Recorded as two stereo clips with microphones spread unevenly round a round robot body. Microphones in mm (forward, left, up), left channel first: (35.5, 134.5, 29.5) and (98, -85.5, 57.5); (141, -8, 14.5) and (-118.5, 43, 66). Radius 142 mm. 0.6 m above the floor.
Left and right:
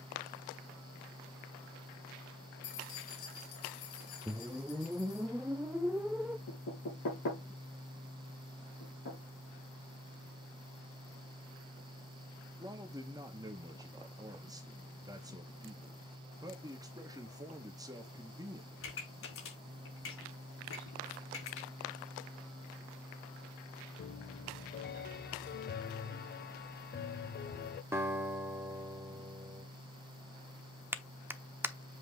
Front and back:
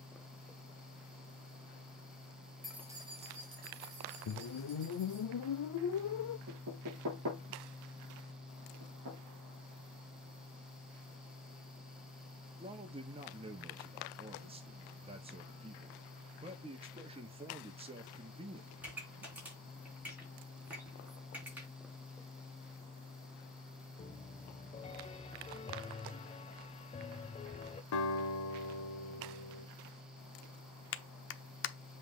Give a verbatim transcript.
Ronald did not know much about artists and that sort of people, but the expression formed itself conveniently.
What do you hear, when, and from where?
2.6 s keys jangling: 75° left, 1.6 m; by 5.3 s 130° left, 5 m
4.3 s a whoosh: 10° left, 0.7 m
6.5 s knocking: 135° left, 5 m
12.6 s a man speaking: 135° right, 1.1 m
18.8 s a pop: 85° left, 4 m
24.0 s a piano: 60° left, 0.6 m
27.9 s a guitar: 5° left, 2 m
30.9 s a clap: 10° left, 0.9 m